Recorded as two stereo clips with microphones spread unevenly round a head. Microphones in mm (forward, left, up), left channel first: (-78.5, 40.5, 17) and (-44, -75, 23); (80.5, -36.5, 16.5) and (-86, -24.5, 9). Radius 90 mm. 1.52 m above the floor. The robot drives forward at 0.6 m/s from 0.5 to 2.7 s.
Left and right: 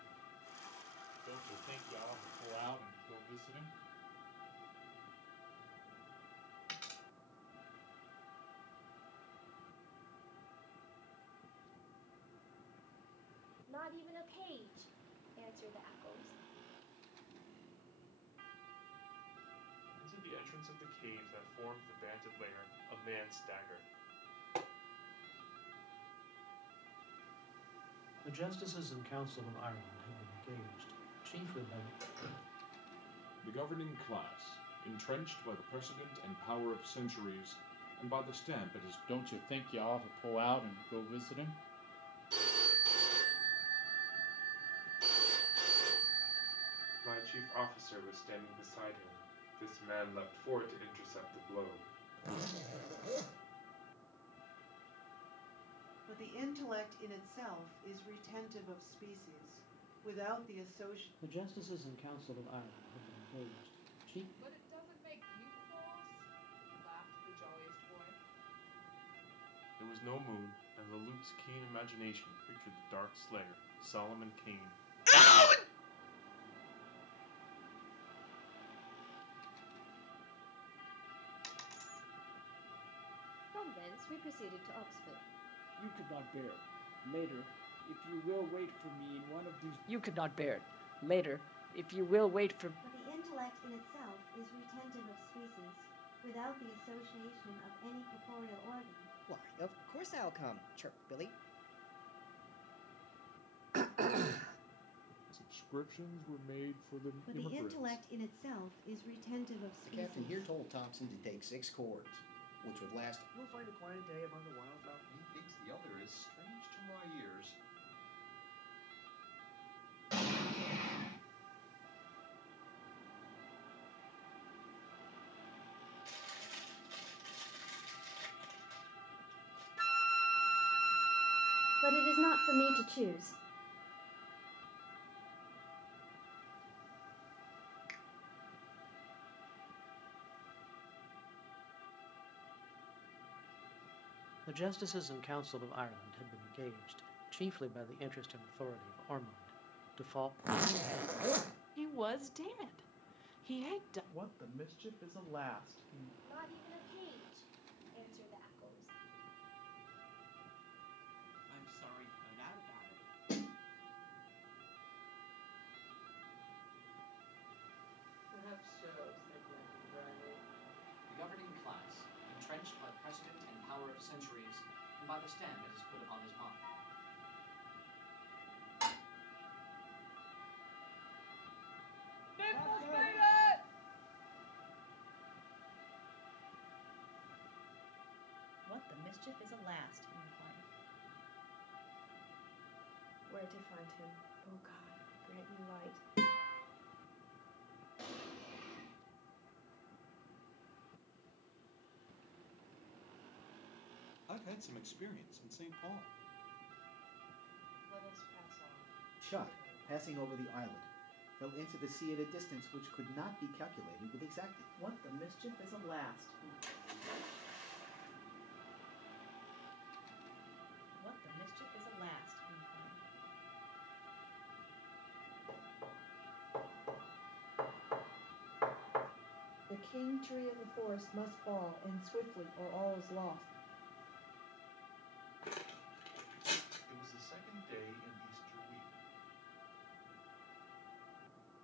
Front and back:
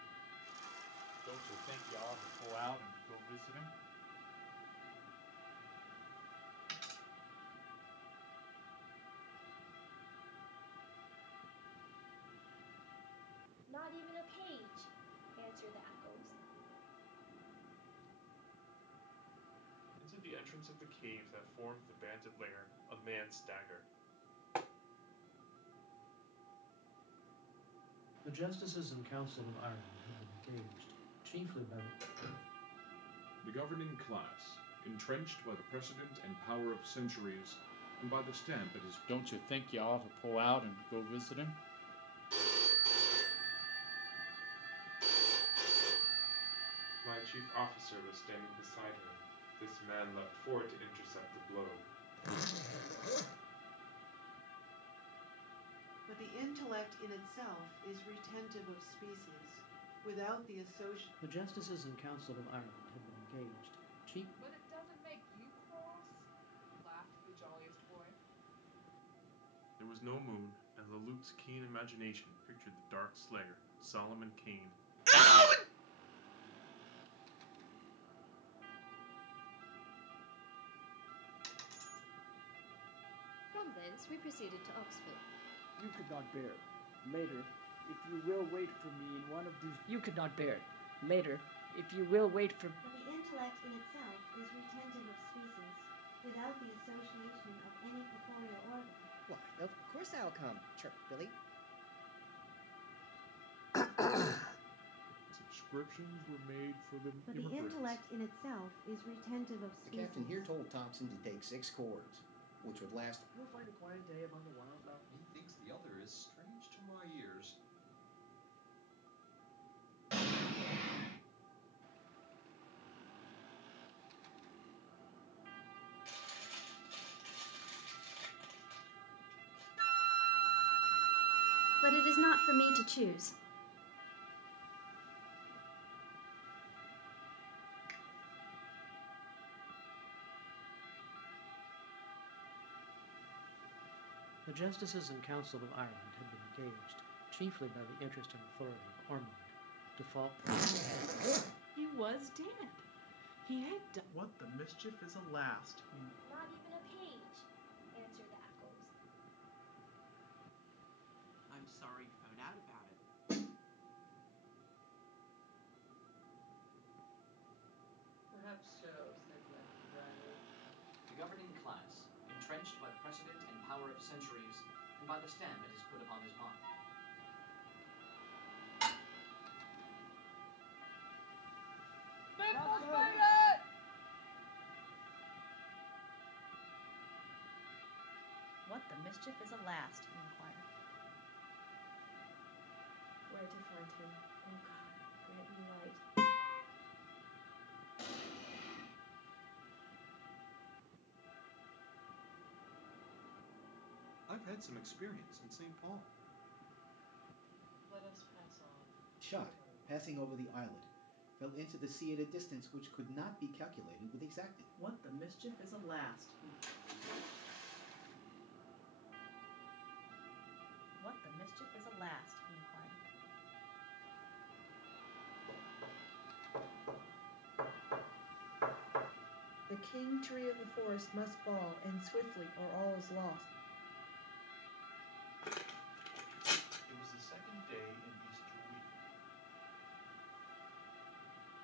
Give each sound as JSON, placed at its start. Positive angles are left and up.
{"t": 1.2, "sound": "a man speaking", "azimuth_deg": -70, "distance_m": 1.5}
{"t": 6.7, "sound": "a dropped coin", "azimuth_deg": -170, "distance_m": 3.0}
{"t": 13.7, "sound": "a woman speaking", "azimuth_deg": -145, "distance_m": 2.5}
{"t": 20.0, "sound": "a man speaking", "azimuth_deg": -125, "distance_m": 2.5}
{"t": 24.6, "sound": "tapping", "azimuth_deg": -100, "distance_m": 1.3}
{"t": 28.2, "sound": "a man speaking", "azimuth_deg": -165, "distance_m": 3.0}
{"t": 32.0, "sound": "dripping", "azimuth_deg": -135, "distance_m": 2.0}
{"t": 33.4, "sound": "a man speaking", "azimuth_deg": 145, "distance_m": 1.0}
{"t": 39.1, "sound": "a man speaking", "azimuth_deg": 50, "distance_m": 0.5}
{"t": 42.3, "sound": "a phone ringing", "azimuth_deg": -125, "distance_m": 4.0}
{"t": 47.0, "sound": "a man speaking", "azimuth_deg": -140, "distance_m": 3.0}
{"t": 52.2, "sound": "a zipper", "azimuth_deg": -15, "distance_m": 0.6}
{"t": 56.1, "sound": "a woman speaking", "azimuth_deg": -145, "distance_m": 3.5}
{"t": 61.2, "sound": "a man speaking", "azimuth_deg": 40, "distance_m": 0.7}
{"t": 64.3, "sound": "a woman speaking", "azimuth_deg": -125, "distance_m": 2.5}
{"t": 69.8, "sound": "a man speaking", "azimuth_deg": 155, "distance_m": 1.2}
{"t": 75.1, "sound": "a scream", "azimuth_deg": 125, "distance_m": 0.6}
{"t": 81.4, "sound": "a dropped coin", "azimuth_deg": -165, "distance_m": 3.0}
{"t": 83.5, "sound": "a woman speaking", "azimuth_deg": 20, "distance_m": 0.6}
{"t": 85.8, "sound": "a man speaking", "azimuth_deg": -110, "distance_m": 0.7}
{"t": 89.9, "sound": "a man speaking", "azimuth_deg": -160, "distance_m": 0.6}
{"t": 92.8, "sound": "a woman speaking", "azimuth_deg": -160, "distance_m": 2.5}
{"t": 99.3, "sound": "a man speaking", "azimuth_deg": 130, "distance_m": 0.6}
{"t": 103.7, "sound": "throat clearing", "azimuth_deg": -75, "distance_m": 0.5}
{"t": 105.3, "sound": "a man speaking", "azimuth_deg": 160, "distance_m": 0.5}
{"t": 107.3, "sound": "a woman speaking", "azimuth_deg": 95, "distance_m": 0.6}
{"t": 109.9, "sound": "a man speaking", "azimuth_deg": 120, "distance_m": 1.2}
{"t": 113.3, "sound": "a man speaking", "azimuth_deg": -160, "distance_m": 2.0}
{"t": 115.1, "sound": "a man speaking", "azimuth_deg": -150, "distance_m": 3.0}
{"t": 120.1, "sound": "an explosion", "azimuth_deg": -130, "distance_m": 4.5}
{"t": 126.0, "sound": "chewing", "azimuth_deg": -130, "distance_m": 4.5}
{"t": 129.8, "sound": "a flute", "azimuth_deg": -165, "distance_m": 2.0}
{"t": 131.8, "sound": "a woman speaking", "azimuth_deg": 10, "distance_m": 0.7}
{"t": 137.9, "sound": "a finger snap", "azimuth_deg": -165, "distance_m": 1.6}
{"t": 144.5, "sound": "a man speaking", "azimuth_deg": -160, "distance_m": 0.8}
{"t": 150.4, "sound": "a zipper", "azimuth_deg": -150, "distance_m": 1.0}
{"t": 151.8, "sound": "a woman speaking", "azimuth_deg": -165, "distance_m": 1.0}
{"t": 154.1, "sound": "a woman speaking", "azimuth_deg": 10, "distance_m": 0.9}
{"t": 156.2, "sound": "a woman speaking", "azimuth_deg": -135, "distance_m": 3.5}
{"t": 161.5, "sound": "a woman speaking", "azimuth_deg": -110, "distance_m": 2.0}
{"t": 163.3, "sound": "a snare drum", "azimuth_deg": 100, "distance_m": 1.1}
{"t": 168.3, "sound": "a woman speaking", "azimuth_deg": -130, "distance_m": 3.5}
{"t": 171.1, "sound": "a man speaking", "azimuth_deg": -125, "distance_m": 4.5}
{"t": 176.6, "sound": "a flute", "azimuth_deg": -175, "distance_m": 1.6}
{"t": 178.8, "sound": "dishes clattering", "azimuth_deg": -140, "distance_m": 5.0}
{"t": 182.4, "sound": "a shout", "azimuth_deg": 60, "distance_m": 0.5}
{"t": 188.7, "sound": "a woman speaking", "azimuth_deg": -90, "distance_m": 1.1}
{"t": 193.3, "sound": "a woman speaking", "azimuth_deg": -155, "distance_m": 2.5}
{"t": 196.2, "sound": "a guitar", "azimuth_deg": 75, "distance_m": 0.7}
{"t": 198.0, "sound": "an explosion", "azimuth_deg": 20, "distance_m": 1.3}
{"t": 204.3, "sound": "a man speaking", "azimuth_deg": 135, "distance_m": 1.1}
{"t": 207.9, "sound": "a woman speaking", "azimuth_deg": -140, "distance_m": 5.0}
{"t": 209.2, "sound": "a man speaking", "azimuth_deg": -145, "distance_m": 1.2}
{"t": 214.8, "sound": "a woman speaking", "azimuth_deg": -155, "distance_m": 3.0}
{"t": 216.6, "sound": "a splash", "azimuth_deg": -150, "distance_m": 4.5}
{"t": 221.0, "sound": "a woman speaking", "azimuth_deg": -100, "distance_m": 1.3}
{"t": 225.5, "sound": "knocking", "azimuth_deg": -155, "distance_m": 3.5}
{"t": 229.7, "sound": "a woman speaking", "azimuth_deg": 40, "distance_m": 1.1}
{"t": 235.4, "sound": "tearing paper", "azimuth_deg": 55, "distance_m": 1.2}
{"t": 236.9, "sound": "a man speaking", "azimuth_deg": -130, "distance_m": 3.5}